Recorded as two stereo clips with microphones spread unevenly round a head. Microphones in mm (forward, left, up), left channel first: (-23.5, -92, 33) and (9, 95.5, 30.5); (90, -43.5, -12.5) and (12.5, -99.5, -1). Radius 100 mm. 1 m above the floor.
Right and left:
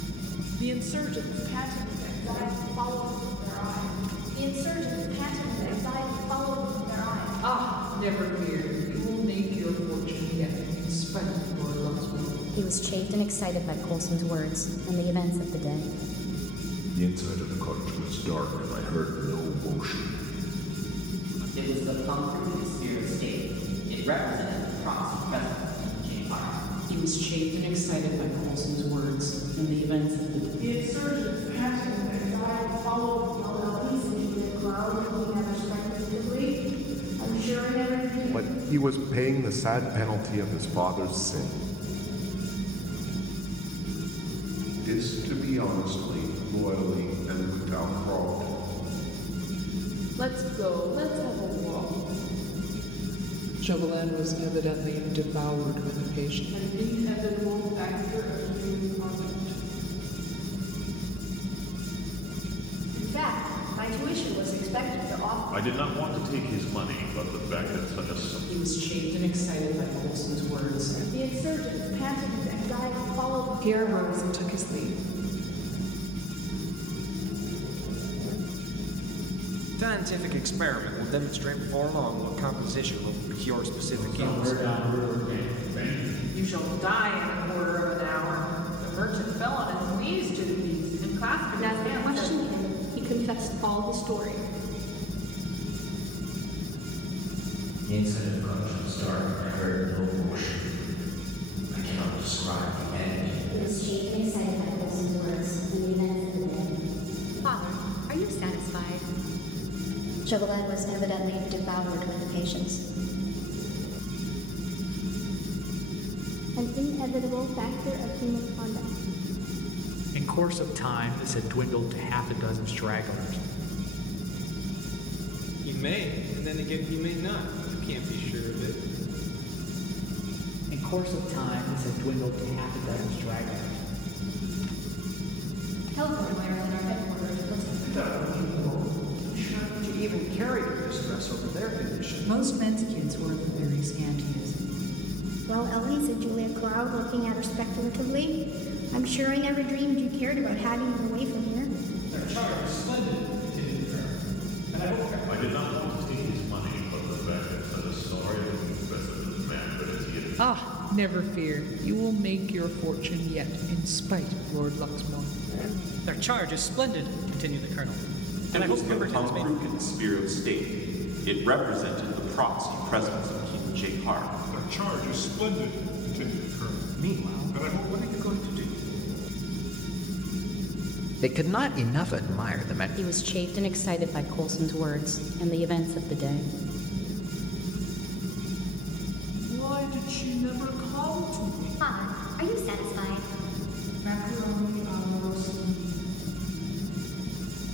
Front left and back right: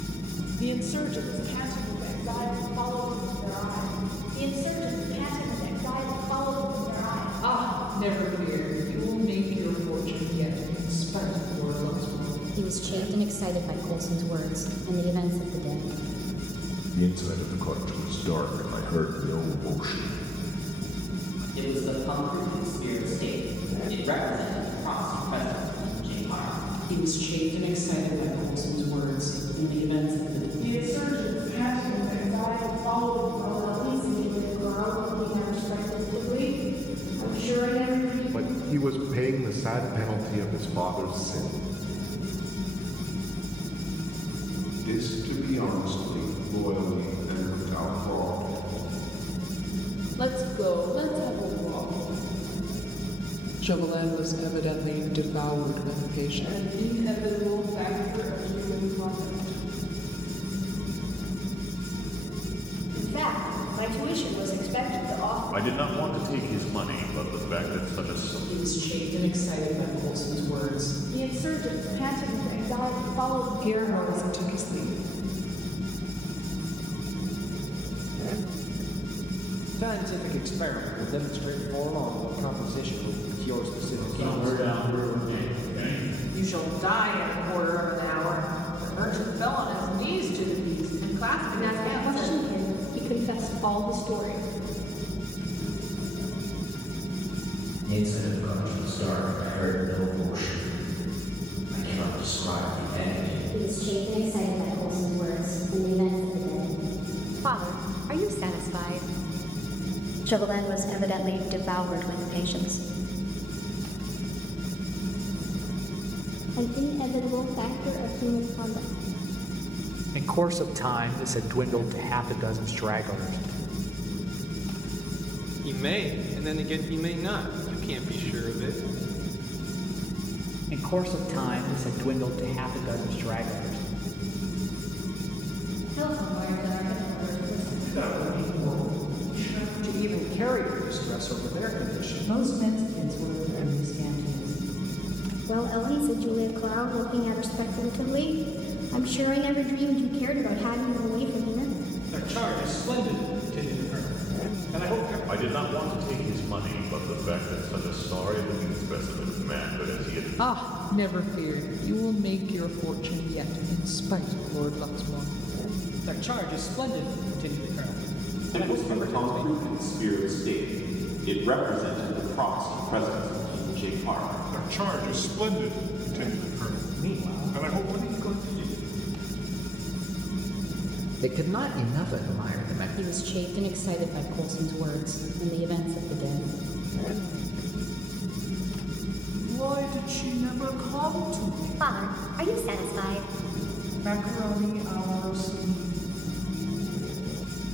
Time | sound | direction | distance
0.6 | a woman speaking | 50° left | 0.8 m
4.3 | a woman speaking | 40° left | 3.5 m
7.4 | a woman speaking | 15° left | 4 m
12.6 | a woman speaking | 165° right | 0.7 m
16.9 | a man speaking | 5° right | 0.8 m
21.6 | a man speaking | 25° left | 2.0 m
26.9 | a woman speaking | 25° left | 2 m
30.6 | a woman speaking | 25° left | 4 m
33.4 | a woman speaking | 5° left | 2.5 m
38.3 | a man speaking | 140° left | 0.7 m
44.9 | a man speaking | 40° left | 2 m
50.2 | a woman speaking | 5° left | 2.0 m
53.6 | a woman speaking | 20° left | 1.1 m
56.5 | a woman speaking | 20° right | 4 m
63.0 | a woman speaking | 10° left | 2.5 m
65.5 | a man speaking | 20° right | 1.0 m
68.5 | a woman speaking | 10° right | 4.5 m
71.1 | a woman speaking | 15° right | 1.5 m
73.6 | a woman speaking | 45° left | 1.2 m
79.8 | a man speaking | 90° left | 0.7 m
84.0 | a man speaking | 50° left | 3.5 m
86.3 | a woman speaking | 15° right | 3 m
91.6 | a woman speaking | 60° left | 1.4 m
97.9 | a man speaking | 15° right | 4 m
103.5 | a woman speaking | 40° right | 3 m
107.4 | a woman speaking | 85° right | 1.0 m
110.3 | a woman speaking | 30° right | 1.3 m
116.6 | a woman speaking | 5° left | 0.6 m
120.1 | a man speaking | 85° right | 0.7 m
125.7 | a man speaking | 60° right | 1.0 m
130.7 | a man speaking | 40° right | 0.9 m
135.9 | a woman speaking | 30° left | 1.7 m
137.8 | a man speaking | 5° right | 4.5 m
139.8 | a man speaking | 5° right | 1.5 m
142.2 | a woman speaking | 110° left | 1.4 m
145.5 | a woman speaking | 35° left | 1.0 m
152.1 | a man speaking | 50° right | 2.5 m
155.3 | a man speaking | 70° right | 1.3 m
160.4 | a woman speaking | 45° left | 0.5 m
166.1 | a man speaking | 85° left | 0.6 m
168.5 | a man speaking | 90° left | 1.3 m
174.5 | a man speaking | 75° right | 1.8 m
177.0 | a man speaking | 105° left | 0.9 m
181.2 | a man speaking | 175° left | 0.5 m
183.0 | a woman speaking | 175° left | 0.6 m
189.3 | a man speaking | 80° right | 1.7 m
191.8 | a woman speaking | 70° right | 1.4 m
194.0 | a woman speaking | 55° right | 4.5 m